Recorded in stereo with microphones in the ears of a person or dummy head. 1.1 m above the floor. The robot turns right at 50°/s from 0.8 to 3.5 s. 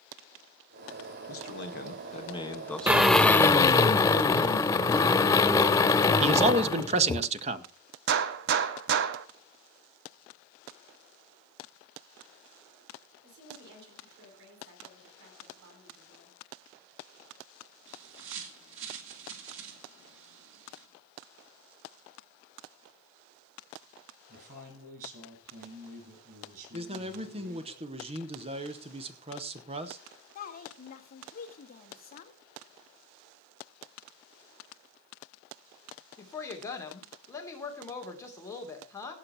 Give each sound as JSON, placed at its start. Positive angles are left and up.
{"t": 1.3, "sound": "a man speaking", "azimuth_deg": 100, "distance_m": 1.8}
{"t": 2.9, "sound": "a drill", "azimuth_deg": -10, "distance_m": 1.0}
{"t": 6.2, "sound": "a man speaking", "side_deg": -30, "distance_m": 0.8}
{"t": 8.1, "sound": "a gunshot", "side_deg": -55, "distance_m": 0.8}
{"t": 13.2, "sound": "a woman speaking", "side_deg": -65, "distance_m": 9.0}
{"t": 17.9, "sound": "a bird", "side_deg": -65, "distance_m": 3.5}
{"t": 24.3, "sound": "a man speaking", "side_deg": -50, "distance_m": 8.0}
{"t": 26.7, "sound": "a man speaking", "side_deg": -30, "distance_m": 0.9}
{"t": 30.4, "sound": "a woman speaking", "side_deg": 45, "distance_m": 1.7}
{"t": 36.2, "sound": "a woman speaking", "side_deg": 15, "distance_m": 2.5}